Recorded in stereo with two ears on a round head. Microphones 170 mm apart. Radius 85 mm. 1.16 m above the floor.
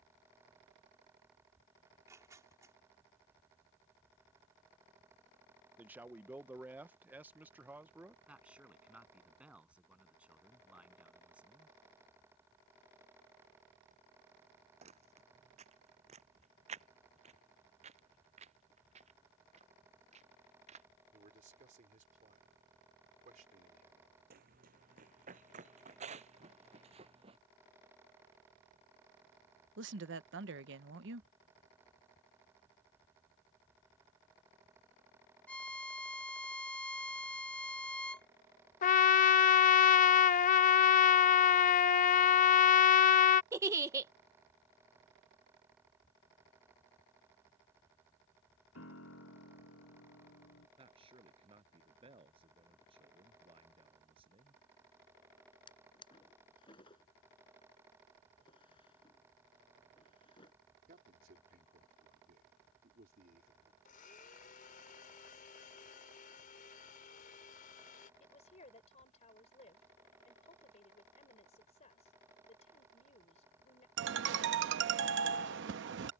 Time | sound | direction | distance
1.9 | tearing paper | 15° right (ahead or behind) | ?
5.8 | a man speaking | 10° right (ahead or behind) | ?
8.3 | a man speaking | 5° right (ahead or behind) | ?
14.8 | footsteps | 35° right (ahead or behind) | ?
21.1 | a man speaking | 40° right (ahead or behind) | ?
24.3 | running footsteps | 45° right (ahead or behind) | ?
29.8 | a woman speaking | 65° right (ahead or behind) | ?
35.5 | a violin | 5° left (ahead or behind) | ?
38.8 | a trumpet | 40° left (ahead or behind) | ?
43.5 | a giggle | 15° right (ahead or behind) | ?
48.8 | a piano | 75° left (ahead or behind) | ?
50.8 | a man speaking | 30° right (ahead or behind) | ?
55.7 | a drawer | 25° left (ahead or behind) | ?
60.9 | a man speaking | 45° right (ahead or behind) | ?
63.9 | a blender | 45° left (ahead or behind) | ?
68.2 | a woman speaking | 35° left (ahead or behind) | ?
74.0 | a ringtone | 65° right (ahead or behind) | ?